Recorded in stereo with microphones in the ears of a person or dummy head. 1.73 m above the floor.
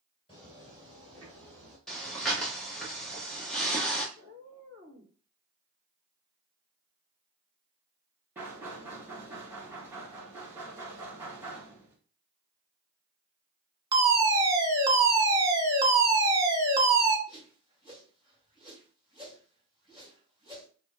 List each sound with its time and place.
0.3 s footsteps: 20° left (ahead or behind), 1.7 m; by 1.8 s 5° right (ahead or behind), 1.7 m
1.9 s breathing: 5° left (ahead or behind), 1.0 m
4.2 s a cat meowing: 15° left (ahead or behind), 2.0 m
8.3 s knocking: 10° right (ahead or behind), 1.2 m
13.9 s a fire alarm: 20° right (ahead or behind), 0.9 m
17.3 s a whoosh: 20° left (ahead or behind), 2.0 m